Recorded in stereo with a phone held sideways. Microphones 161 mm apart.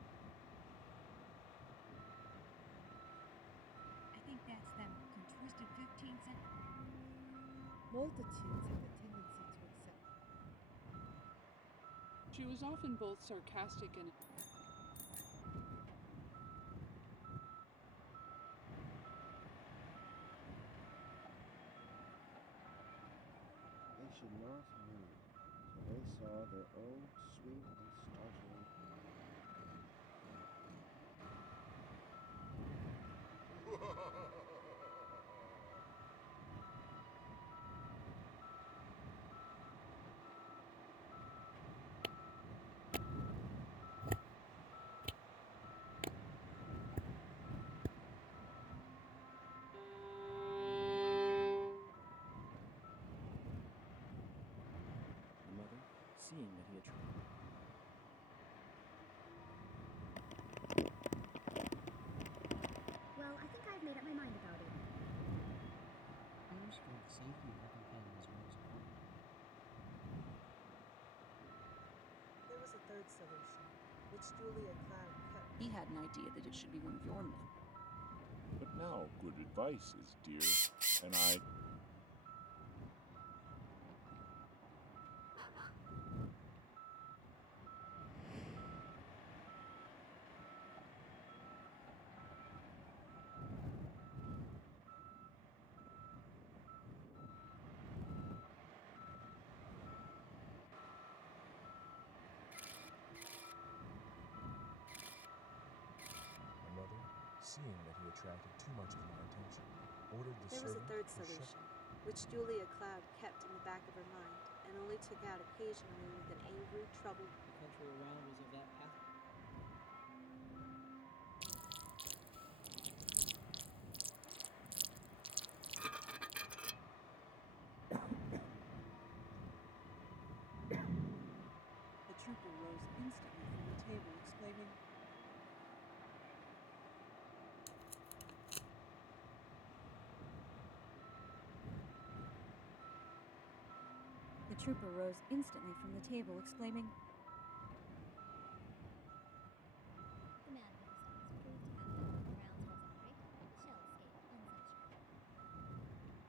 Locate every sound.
4.1 s a woman speaking: 75° right (ahead or behind); by 6.4 s 65° right (ahead or behind)
7.9 s a woman speaking: 60° right (ahead or behind)
12.3 s a woman speaking: 45° right (ahead or behind)
14.2 s a bicycle bell: 70° right (ahead or behind)
24.0 s a man speaking: 55° right (ahead or behind)
28.8 s a drill: 70° right (ahead or behind)
33.5 s laughter: 5° right (ahead or behind)
42.0 s a clap: 70° right (ahead or behind)
49.7 s a violin: 10° right (ahead or behind)
55.5 s a man speaking: 15° right (ahead or behind)
60.2 s crumpling: 55° left (ahead or behind)
63.2 s a woman speaking: 15° right (ahead or behind)
66.5 s a man speaking: 35° right (ahead or behind)
72.5 s a woman speaking: 20° right (ahead or behind)
75.6 s a woman speaking: centre (ahead or behind)
78.6 s a man speaking: 40° right (ahead or behind)
80.4 s a drill: 65° right (ahead or behind)
85.3 s a dog barking: 30° right (ahead or behind)
88.0 s a whoosh: 5° right (ahead or behind)
102.5 s a camera shutter: 10° right (ahead or behind)
106.6 s a man speaking: 25° right (ahead or behind)
110.5 s a woman speaking: 5° left (ahead or behind)
117.5 s a man speaking: 50° left (ahead or behind)
121.4 s chewing: 40° right (ahead or behind)
125.4 s dishes clattering: 10° right (ahead or behind)
127.9 s a cough: 45° right (ahead or behind)
132.1 s a woman speaking: 20° right (ahead or behind)
137.7 s tape being pulled: 45° left (ahead or behind)
144.5 s a woman speaking: 15° right (ahead or behind)
150.4 s a woman speaking: 55° right (ahead or behind)